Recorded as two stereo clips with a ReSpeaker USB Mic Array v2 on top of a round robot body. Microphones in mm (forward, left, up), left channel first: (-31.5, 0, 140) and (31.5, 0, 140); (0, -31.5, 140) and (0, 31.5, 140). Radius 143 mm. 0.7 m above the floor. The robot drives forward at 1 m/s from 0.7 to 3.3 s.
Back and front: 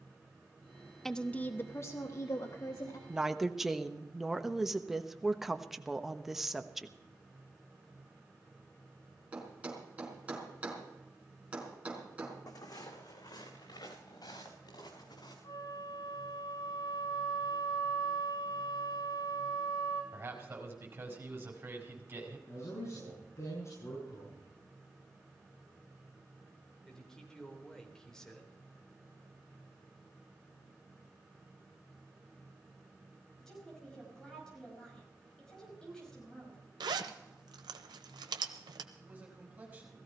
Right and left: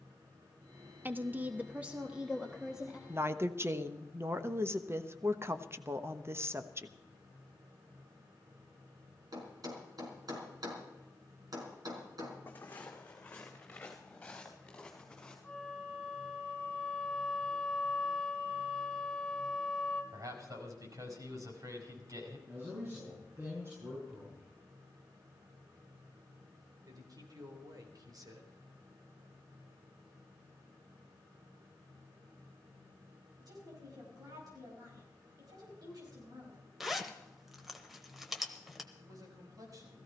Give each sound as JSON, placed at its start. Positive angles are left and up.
{"t": 1.1, "sound": "a woman speaking", "azimuth_deg": 100, "distance_m": 1.0}
{"t": 3.1, "sound": "a woman speaking", "azimuth_deg": 70, "distance_m": 1.4}
{"t": 9.3, "sound": "a thud", "azimuth_deg": 70, "distance_m": 5.0}
{"t": 12.5, "sound": "footsteps", "azimuth_deg": -155, "distance_m": 1.7}
{"t": 15.4, "sound": "a flute", "azimuth_deg": -175, "distance_m": 4.5}
{"t": 20.1, "sound": "a man speaking", "azimuth_deg": 55, "distance_m": 5.5}
{"t": 22.5, "sound": "a man speaking", "azimuth_deg": 140, "distance_m": 7.5}
{"t": 26.9, "sound": "a man speaking", "azimuth_deg": 100, "distance_m": 4.0}
{"t": 33.4, "sound": "a woman speaking", "azimuth_deg": 100, "distance_m": 5.0}
{"t": 36.8, "sound": "a zipper", "azimuth_deg": 0, "distance_m": 1.0}
{"t": 39.0, "sound": "a man speaking", "azimuth_deg": 65, "distance_m": 5.5}